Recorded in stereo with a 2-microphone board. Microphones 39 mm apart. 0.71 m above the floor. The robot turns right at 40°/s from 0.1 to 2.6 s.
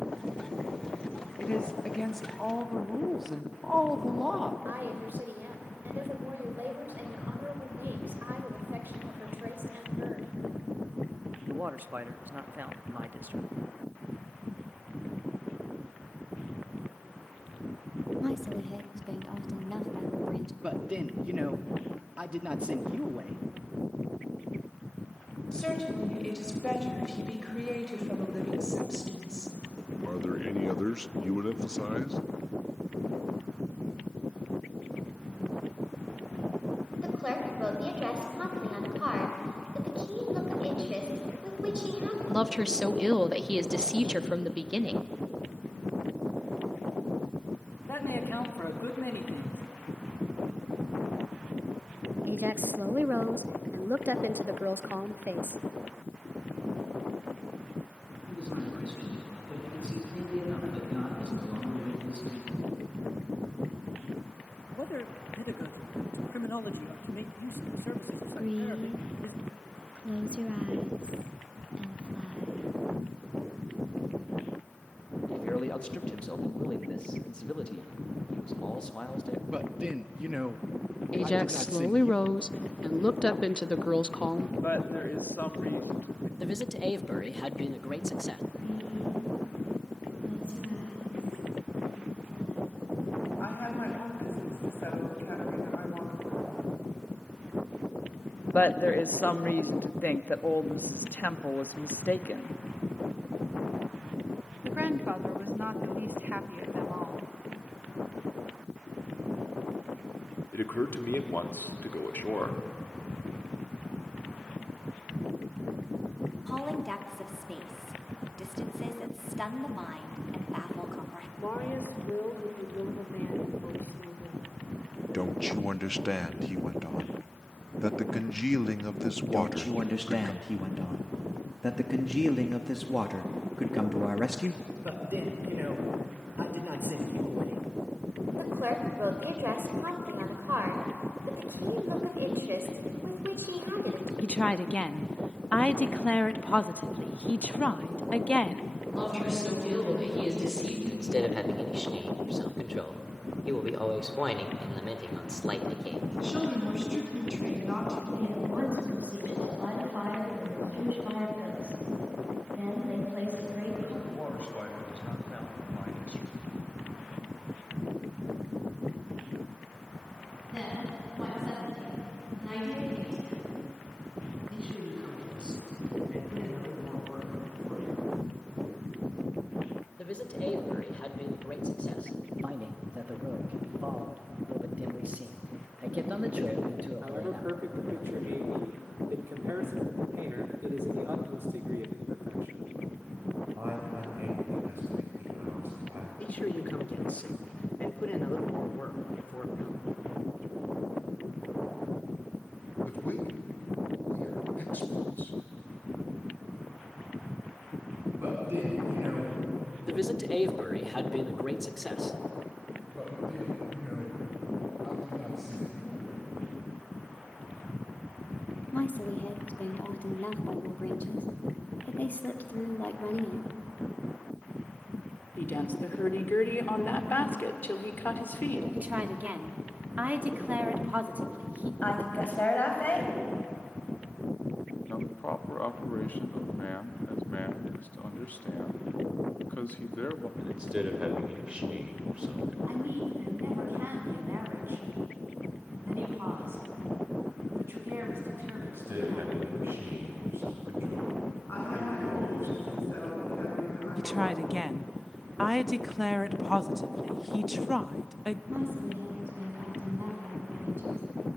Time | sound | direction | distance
1.4 | a woman speaking | 140° left | 1.0 m
4.7 | a woman speaking | 55° right (ahead or behind) | 3.5 m
11.5 | a man speaking | 50° right (ahead or behind) | 0.7 m
18.2 | a woman speaking | centre (ahead or behind) | 1.2 m
20.6 | a man speaking | 30° right (ahead or behind) | 0.9 m
25.5 | a woman speaking | 20° left (ahead or behind) | 4 m
30.1 | a man speaking | 20° left (ahead or behind) | 0.5 m
37.0 | a woman speaking | 20° right (ahead or behind) | 3 m
42.3 | a woman speaking | 15° right (ahead or behind) | 0.8 m
47.9 | a man speaking | 55° left (ahead or behind) | 2 m
52.3 | a woman speaking | 50° right (ahead or behind) | 0.7 m
58.3 | a man speaking | 30° right (ahead or behind) | 7.5 m
64.7 | a man speaking | 60° left (ahead or behind) | 0.9 m
68.4 | a woman speaking | 25° right (ahead or behind) | 0.5 m
75.3 | a man speaking | 25° left (ahead or behind) | 1.2 m
79.5 | a man speaking | 25° right (ahead or behind) | 0.8 m
81.1 | a woman speaking | 25° left (ahead or behind) | 0.5 m
84.6 | a woman speaking | 40° left (ahead or behind) | 1.1 m
86.4 | a man speaking | 10° left (ahead or behind) | 0.6 m
88.5 | a woman speaking | 30° left (ahead or behind) | 7 m
93.4 | a woman speaking | 60° left (ahead or behind) | 4.5 m
98.5 | a woman speaking | 40° left (ahead or behind) | 0.6 m
104.7 | a woman speaking | 40° right (ahead or behind) | 0.9 m
110.5 | a man speaking | 50° left (ahead or behind) | 1.3 m
116.5 | a woman speaking | 10° right (ahead or behind) | 1.8 m
121.4 | a woman speaking | 45° left (ahead or behind) | 2 m
125.1 | a man speaking | 15° left (ahead or behind) | 0.7 m
129.3 | a man speaking | 5° right (ahead or behind) | 1.0 m
134.8 | a man speaking | 55° right (ahead or behind) | 3 m
138.4 | a woman speaking | 65° right (ahead or behind) | 3 m
144.2 | a woman speaking | 30° left (ahead or behind) | 0.7 m
148.9 | a woman speaking | 10° right (ahead or behind) | 8 m
150.8 | a man speaking | 20° left (ahead or behind) | 2 m
156.1 | a woman speaking | 15° right (ahead or behind) | 7.5 m
158.1 | a woman speaking | 45° right (ahead or behind) | 7 m
164.1 | a man speaking | 30° left (ahead or behind) | 4.5 m
170.5 | a woman speaking | 10° left (ahead or behind) | 6 m
174.5 | a man speaking | 20° right (ahead or behind) | 5.5 m
180.0 | a man speaking | 30° left (ahead or behind) | 2.5 m
182.4 | a man speaking | 35° right (ahead or behind) | 1.2 m
187.0 | a man speaking | 70° right (ahead or behind) | 1.3 m
193.6 | a man speaking | 75° right (ahead or behind) | 3 m
196.2 | a man speaking | 35° left (ahead or behind) | 1.8 m
202.8 | a man speaking | 50° left (ahead or behind) | 2.5 m
208.2 | a man speaking | 85° right | 9 m
209.9 | a man speaking | 5° left (ahead or behind) | 1.5 m
212.9 | a man speaking | 5° left (ahead or behind) | 4 m
218.7 | a woman speaking | 50° left (ahead or behind) | 1.7 m
225.4 | a woman speaking | 50° left (ahead or behind) | 1.9 m
228.7 | a woman speaking | 45° right (ahead or behind) | 1.7 m
231.8 | a woman speaking | 45° left (ahead or behind) | 4 m
234.9 | a man speaking | 40° left (ahead or behind) | 1.1 m
240.4 | a man speaking | 25° right (ahead or behind) | 2.5 m
242.7 | a woman speaking | 65° right (ahead or behind) | 5.5 m
248.6 | a man speaking | 80° right | 4 m
251.5 | a woman speaking | 70° left (ahead or behind) | 7.5 m
254.0 | a woman speaking | 5° right (ahead or behind) | 0.6 m
258.5 | a woman speaking | 70° right (ahead or behind) | 6.5 m